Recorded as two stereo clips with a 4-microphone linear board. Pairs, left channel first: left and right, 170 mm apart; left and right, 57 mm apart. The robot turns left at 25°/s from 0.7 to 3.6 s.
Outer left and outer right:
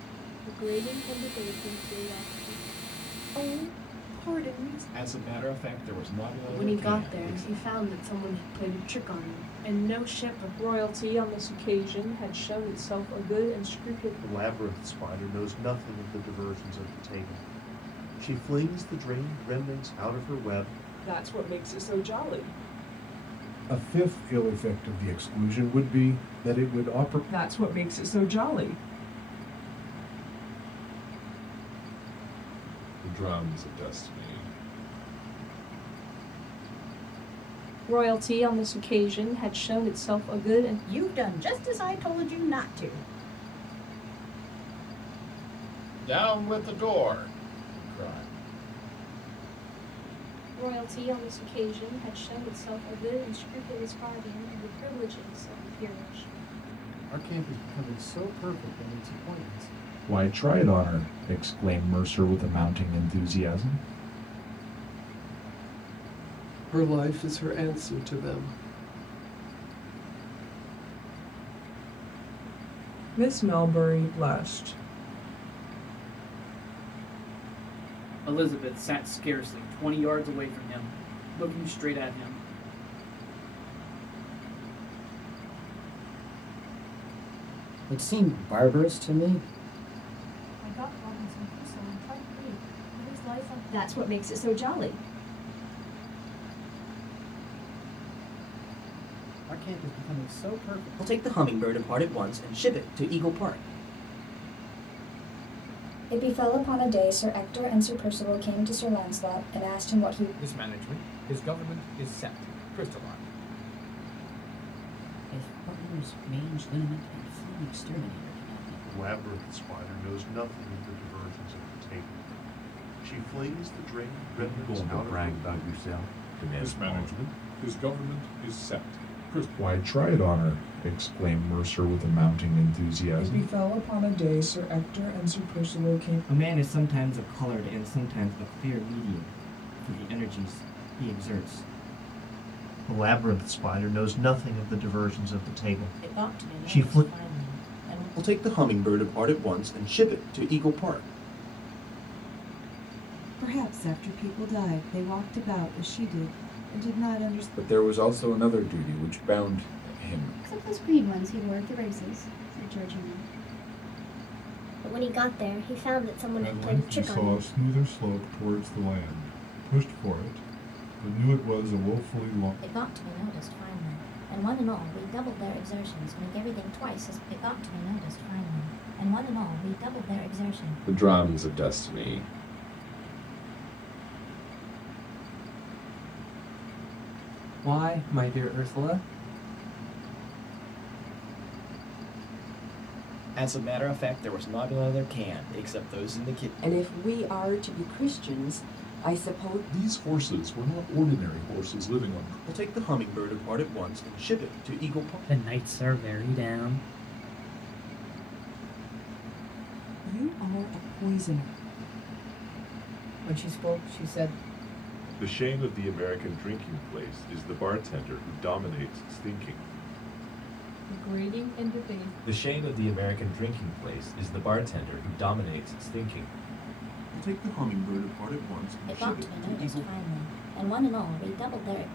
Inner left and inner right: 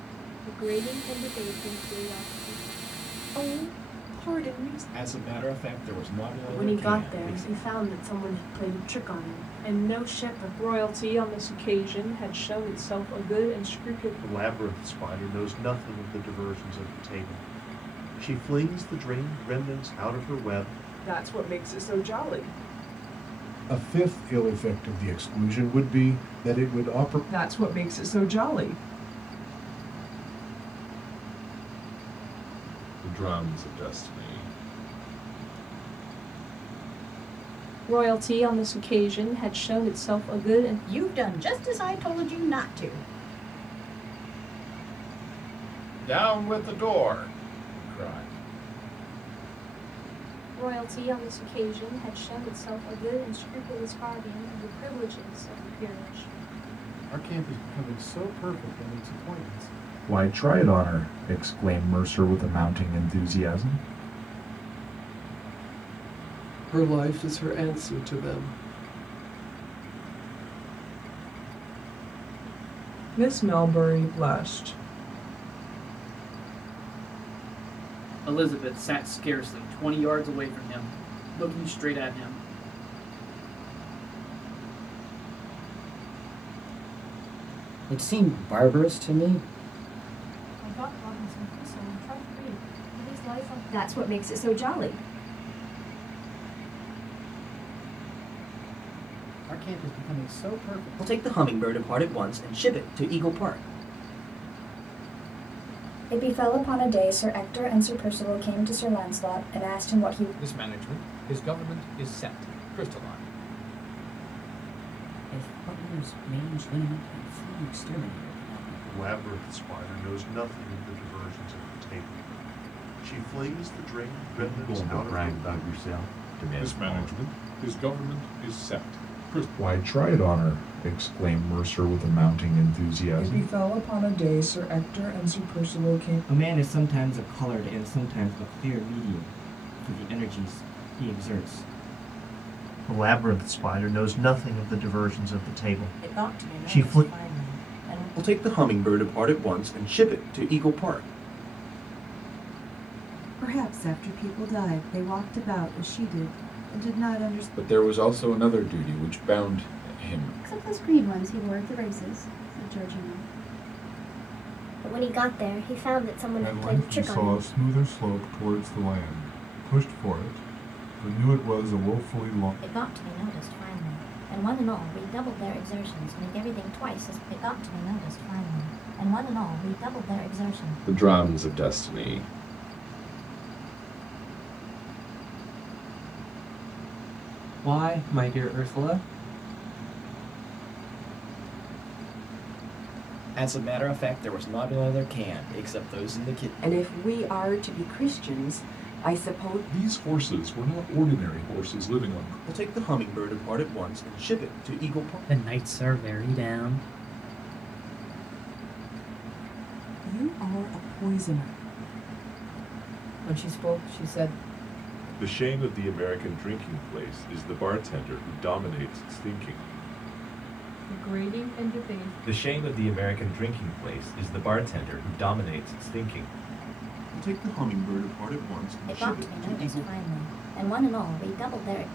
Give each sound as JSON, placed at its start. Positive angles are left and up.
{"t": 0.5, "sound": "a woman speaking", "side_deg": 15, "distance_m": 0.9}
{"t": 3.4, "sound": "a woman speaking", "side_deg": -15, "distance_m": 1.3}
{"t": 4.9, "sound": "a man speaking", "side_deg": -5, "distance_m": 2.0}
{"t": 6.5, "sound": "a woman speaking", "side_deg": 40, "distance_m": 1.7}
{"t": 10.6, "sound": "a woman speaking", "side_deg": 20, "distance_m": 1.1}
{"t": 14.2, "sound": "a man speaking", "side_deg": -20, "distance_m": 1.4}
{"t": 21.0, "sound": "a woman speaking", "side_deg": 35, "distance_m": 1.3}
{"t": 23.7, "sound": "a man speaking", "side_deg": -10, "distance_m": 1.2}
{"t": 27.3, "sound": "a woman speaking", "side_deg": 10, "distance_m": 1.8}
{"t": 33.0, "sound": "a man speaking", "side_deg": -25, "distance_m": 1.6}
{"t": 37.9, "sound": "a woman speaking", "side_deg": 0, "distance_m": 1.1}
{"t": 40.9, "sound": "a woman speaking", "side_deg": -10, "distance_m": 1.6}
{"t": 46.1, "sound": "a man speaking", "side_deg": 30, "distance_m": 1.2}
{"t": 50.6, "sound": "a woman speaking", "side_deg": -40, "distance_m": 1.7}
{"t": 57.1, "sound": "a man speaking", "side_deg": 20, "distance_m": 1.6}
{"t": 60.1, "sound": "a man speaking", "side_deg": -30, "distance_m": 1.5}
{"t": 66.7, "sound": "a woman speaking", "side_deg": 0, "distance_m": 1.3}
{"t": 73.2, "sound": "a woman speaking", "side_deg": 15, "distance_m": 0.9}
{"t": 78.3, "sound": "a man speaking", "side_deg": 10, "distance_m": 1.2}
{"t": 87.9, "sound": "a man speaking", "side_deg": -15, "distance_m": 1.2}
{"t": 90.6, "sound": "a woman speaking", "side_deg": -10, "distance_m": 2.0}
{"t": 93.7, "sound": "a woman speaking", "side_deg": 40, "distance_m": 1.9}
{"t": 99.5, "sound": "a man speaking", "side_deg": 10, "distance_m": 1.1}
{"t": 101.0, "sound": "a man speaking", "side_deg": 0, "distance_m": 1.1}
{"t": 106.1, "sound": "a woman speaking", "side_deg": 30, "distance_m": 1.4}
{"t": 110.4, "sound": "a man speaking", "side_deg": 10, "distance_m": 0.9}
{"t": 115.3, "sound": "a man speaking", "side_deg": 40, "distance_m": 1.7}
{"t": 118.9, "sound": "a man speaking", "side_deg": -5, "distance_m": 1.5}
{"t": 124.4, "sound": "a man speaking", "side_deg": 15, "distance_m": 1.4}
{"t": 126.6, "sound": "a man speaking", "side_deg": -15, "distance_m": 1.1}
{"t": 129.6, "sound": "a man speaking", "side_deg": 20, "distance_m": 1.1}
{"t": 133.2, "sound": "a woman speaking", "side_deg": -35, "distance_m": 1.3}
{"t": 136.3, "sound": "a man speaking", "side_deg": -5, "distance_m": 1.8}
{"t": 142.9, "sound": "a man speaking", "side_deg": 40, "distance_m": 2.0}
{"t": 146.0, "sound": "a woman speaking", "side_deg": -45, "distance_m": 1.5}
{"t": 148.2, "sound": "a man speaking", "side_deg": -25, "distance_m": 1.2}
{"t": 153.4, "sound": "a woman speaking", "side_deg": 35, "distance_m": 1.9}
{"t": 157.6, "sound": "a man speaking", "side_deg": 15, "distance_m": 1.0}
{"t": 160.4, "sound": "a woman speaking", "side_deg": 40, "distance_m": 1.6}
{"t": 164.8, "sound": "a woman speaking", "side_deg": -40, "distance_m": 1.8}
{"t": 166.4, "sound": "a man speaking", "side_deg": -55, "distance_m": 1.5}
{"t": 172.6, "sound": "a woman speaking", "side_deg": 20, "distance_m": 1.0}
{"t": 177.3, "sound": "a woman speaking", "side_deg": -45, "distance_m": 1.7}
{"t": 180.9, "sound": "a man speaking", "side_deg": -15, "distance_m": 1.0}
{"t": 187.6, "sound": "a man speaking", "side_deg": -20, "distance_m": 1.3}
{"t": 193.4, "sound": "a man speaking", "side_deg": 0, "distance_m": 0.9}
{"t": 196.6, "sound": "a woman speaking", "side_deg": 30, "distance_m": 1.2}
{"t": 199.7, "sound": "a man speaking", "side_deg": 20, "distance_m": 1.2}
{"t": 202.5, "sound": "a man speaking", "side_deg": 0, "distance_m": 0.9}
{"t": 205.3, "sound": "a man speaking", "side_deg": -10, "distance_m": 0.9}
{"t": 210.1, "sound": "a woman speaking", "side_deg": 45, "distance_m": 1.5}
{"t": 213.2, "sound": "a man speaking", "side_deg": -30, "distance_m": 1.7}
{"t": 215.2, "sound": "a man speaking", "side_deg": 5, "distance_m": 0.9}
{"t": 220.9, "sound": "a woman speaking", "side_deg": -30, "distance_m": 1.4}
{"t": 222.2, "sound": "a man speaking", "side_deg": 25, "distance_m": 1.5}
{"t": 227.1, "sound": "a man speaking", "side_deg": -15, "distance_m": 1.2}
{"t": 228.9, "sound": "a woman speaking", "side_deg": 30, "distance_m": 1.2}